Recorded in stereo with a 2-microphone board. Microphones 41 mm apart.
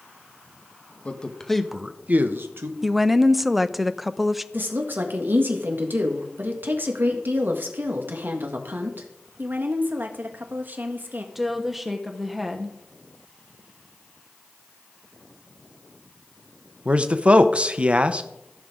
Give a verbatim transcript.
But the paper is to... He went in and selected a couple of... This looks like an easy thing to do, but it takes a great deal of skill to handle a punt. He went in and selected a couple of chamois skins. Still the shake of the head. Where's the folks? He asked.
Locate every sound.
1.1 s a man speaking: 30° left (ahead or behind), 1.3 m; by 2.7 s 75° right (ahead or behind), 1.2 m
2.8 s a woman speaking: 5° right (ahead or behind), 0.5 m
4.5 s a woman speaking: 55° right (ahead or behind), 1.8 m
9.4 s a woman speaking: 50° right (ahead or behind), 1.3 m
11.3 s a woman speaking: 5° right (ahead or behind), 0.8 m
16.9 s a man speaking: 30° right (ahead or behind), 0.7 m